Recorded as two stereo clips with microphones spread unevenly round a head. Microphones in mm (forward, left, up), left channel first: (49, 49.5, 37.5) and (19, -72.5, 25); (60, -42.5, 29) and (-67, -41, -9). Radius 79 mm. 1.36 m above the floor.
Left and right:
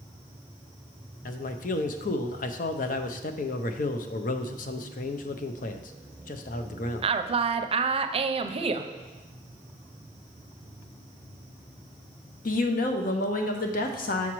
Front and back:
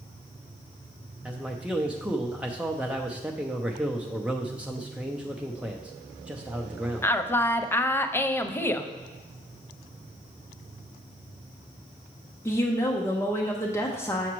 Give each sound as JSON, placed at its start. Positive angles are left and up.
{"t": 1.2, "sound": "a man speaking", "azimuth_deg": 100, "distance_m": 0.5}
{"t": 7.0, "sound": "a woman speaking", "azimuth_deg": -85, "distance_m": 0.6}
{"t": 12.4, "sound": "a woman speaking", "azimuth_deg": 70, "distance_m": 0.6}